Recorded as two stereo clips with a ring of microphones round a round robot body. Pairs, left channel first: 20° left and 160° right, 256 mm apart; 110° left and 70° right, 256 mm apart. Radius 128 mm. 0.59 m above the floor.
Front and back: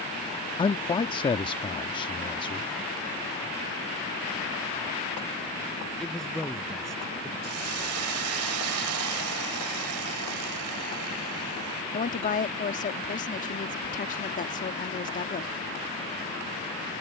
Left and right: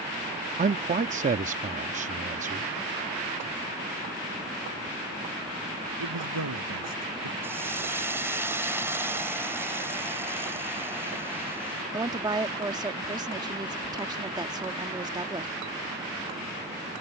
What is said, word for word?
"I'm quite satisfied," she answered. It was very fast. I want to buy it for a certain personage who needs protection of that sort under his doublet.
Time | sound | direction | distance
0.6 | a man speaking | 35° right | ?
6.0 | a man speaking | 65° right | ?
7.4 | a hiss | 150° right | ?
11.9 | a woman speaking | 5° right | ?